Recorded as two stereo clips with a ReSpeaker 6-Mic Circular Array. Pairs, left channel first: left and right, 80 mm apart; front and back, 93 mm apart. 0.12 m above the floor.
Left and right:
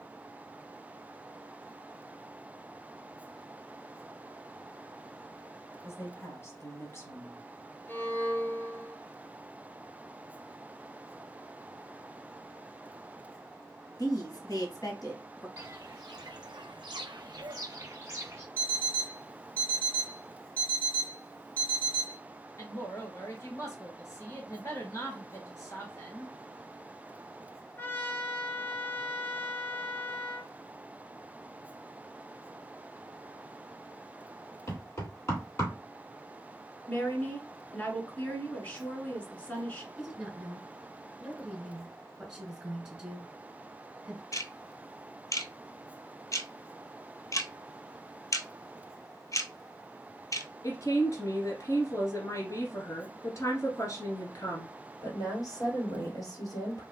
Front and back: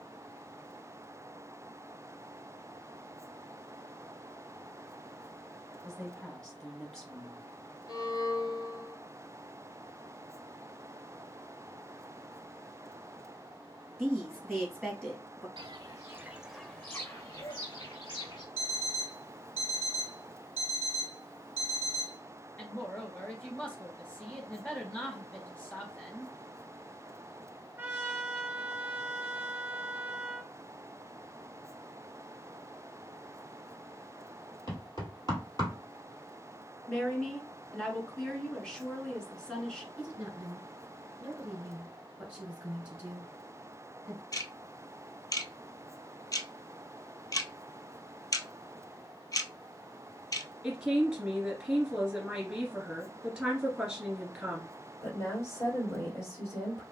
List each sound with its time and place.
5.8 s a woman speaking: 80° left, 1.7 m
7.9 s a violin: 35° left, 0.7 m
14.0 s a woman speaking: 85° left, 1.9 m
15.6 s footsteps: 145° right, 0.7 m; by 18.5 s 30° right, 1.4 m
18.6 s an alarm clock: 30° right, 1.2 m
22.6 s a woman speaking: 70° left, 1.9 m
27.8 s a trumpet: 130° left, 0.6 m
34.7 s knocking: 40° left, 2.5 m
36.9 s a woman speaking: 70° left, 1.1 m
40.0 s a woman speaking: 140° right, 1.2 m
44.3 s ticking: 45° left, 0.5 m
50.6 s a woman speaking: 100° left, 1.5 m
55.0 s a woman speaking: 60° left, 2.5 m